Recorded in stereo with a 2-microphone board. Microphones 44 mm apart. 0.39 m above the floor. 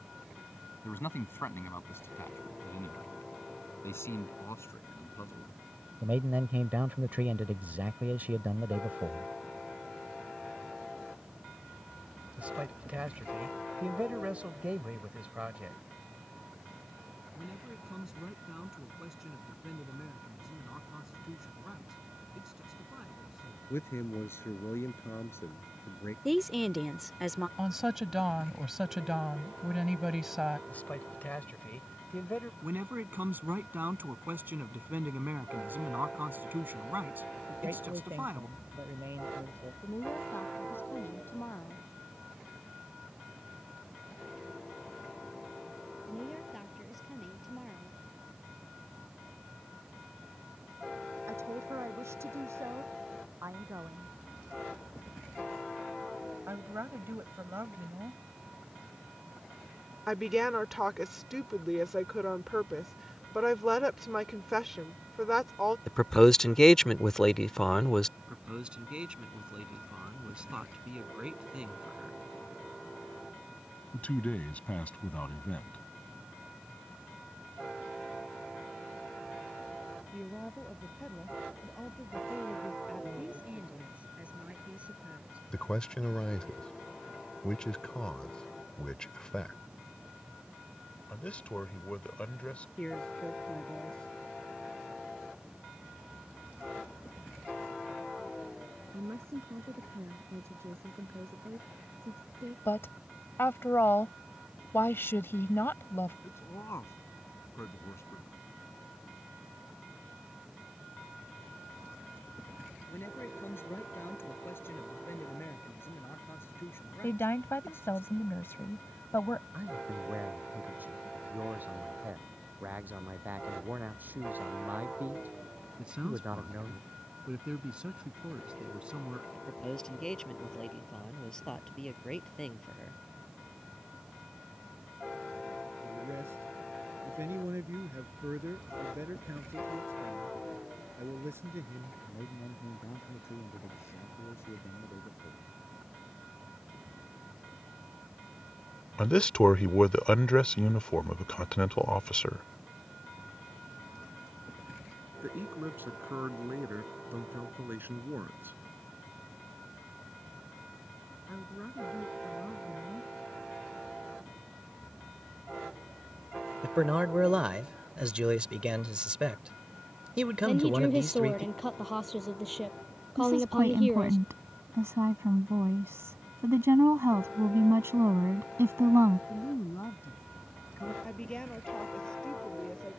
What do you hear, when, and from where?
0.8 s a man speaking: 55° left (ahead or behind); by 5.6 s 75° left (ahead or behind)
6.0 s a man speaking: 40° right (ahead or behind)
12.4 s a man speaking: 30° right (ahead or behind)
17.3 s a man speaking: 15° right (ahead or behind)
23.7 s a man speaking: 65° left (ahead or behind)
26.2 s a woman speaking: 5° right (ahead or behind)
27.6 s a woman speaking: 5° right (ahead or behind)
30.7 s a man speaking: 40° left (ahead or behind)
32.6 s a man speaking: 50° right (ahead or behind)
37.5 s a man speaking: 75° right (ahead or behind)
39.8 s a woman speaking: 50° left (ahead or behind)
46.1 s a woman speaking: 5° right (ahead or behind)
51.3 s a woman speaking: 75° right (ahead or behind)
56.5 s a woman speaking: 60° right (ahead or behind)
60.1 s a woman speaking: 5° right (ahead or behind)
65.9 s a man speaking: 10° left (ahead or behind)
68.2 s a man speaking: 20° right (ahead or behind)
73.9 s a man speaking: 35° left (ahead or behind)
80.1 s a woman speaking: 5° left (ahead or behind)
83.2 s a woman speaking: 25° right (ahead or behind)
85.5 s a man speaking: 15° left (ahead or behind)
91.1 s a man speaking: 30° left (ahead or behind)
92.8 s a man speaking: 20° left (ahead or behind)
98.9 s a woman speaking: 70° right (ahead or behind)
102.7 s a woman speaking: 60° left (ahead or behind)
106.2 s a man speaking: 75° left (ahead or behind)
112.9 s a man speaking: 60° left (ahead or behind)
117.0 s a woman speaking: 65° left (ahead or behind)
119.5 s a man speaking: 40° right (ahead or behind)
125.8 s a man speaking: 20° right (ahead or behind)
129.3 s a man speaking: 15° left (ahead or behind)
135.8 s a man speaking: 65° right (ahead or behind)
142.1 s a man speaking: 70° left (ahead or behind)
149.0 s a man speaking: 25° left (ahead or behind)
155.2 s a man speaking: 50° right (ahead or behind)
161.3 s a woman speaking: 10° left (ahead or behind)
166.6 s a man speaking: 25° right (ahead or behind)
170.4 s a woman speaking: 5° right (ahead or behind)
173.2 s a woman speaking: 70° right (ahead or behind)
179.3 s a woman speaking: 55° left (ahead or behind)
181.0 s a woman speaking: 20° left (ahead or behind)